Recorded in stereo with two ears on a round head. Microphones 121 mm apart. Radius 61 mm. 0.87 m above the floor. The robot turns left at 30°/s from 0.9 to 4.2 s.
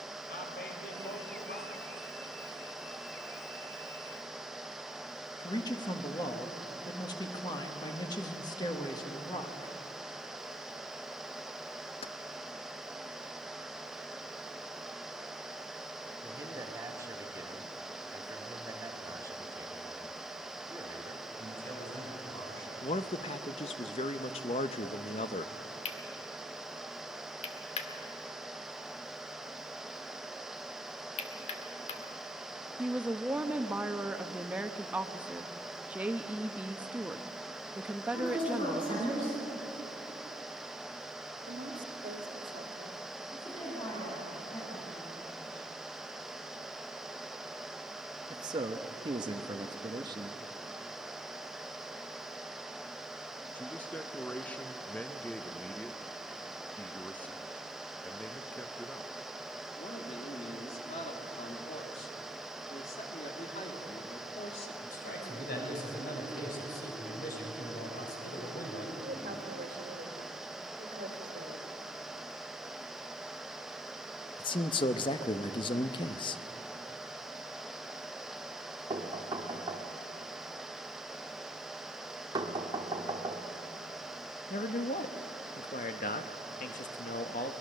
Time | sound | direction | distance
0.3 | a woman speaking | 80° left | 3 m
5.4 | a man speaking | 30° left (ahead or behind) | 1.4 m
12.0 | keys jangling | 40° left (ahead or behind) | 0.8 m
16.2 | a man speaking | 20° right (ahead or behind) | 1.8 m
21.3 | a man speaking | 20° left (ahead or behind) | 7 m
22.8 | a man speaking | 45° left (ahead or behind) | 0.8 m
25.9 | cutlery clinking | 50° left (ahead or behind) | 1.7 m
32.8 | a woman speaking | 10° right (ahead or behind) | 0.8 m
38.1 | a woman speaking | 40° left (ahead or behind) | 8 m
41.5 | a woman speaking | 70° right (ahead or behind) | 1.7 m
43.3 | a woman speaking | 30° left (ahead or behind) | 8 m
48.3 | a man speaking | 30° right (ahead or behind) | 1.0 m
53.5 | a man speaking | 10° left (ahead or behind) | 0.8 m
59.8 | a man speaking | 45° left (ahead or behind) | 2.5 m
64.8 | a man speaking | 75° left (ahead or behind) | 5 m
69.0 | a woman speaking | 60° right (ahead or behind) | 3 m
74.4 | a man speaking | 35° left (ahead or behind) | 0.7 m
78.9 | knocking | 30° right (ahead or behind) | 1.6 m
84.5 | a man speaking | 60° left (ahead or behind) | 0.8 m